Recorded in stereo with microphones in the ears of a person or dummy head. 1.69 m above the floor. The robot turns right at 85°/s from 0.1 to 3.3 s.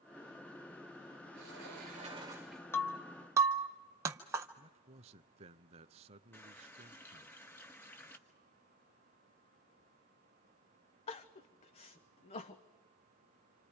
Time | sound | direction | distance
1.4 | a sliding door | 100° right | 2.5 m
2.7 | breaking glass | 10° left (ahead or behind) | 0.8 m
4.6 | a man speaking | 30° right (ahead or behind) | 0.6 m
6.3 | a running tap | 10° left (ahead or behind) | 1.4 m
11.1 | crying | 35° left (ahead or behind) | 1.0 m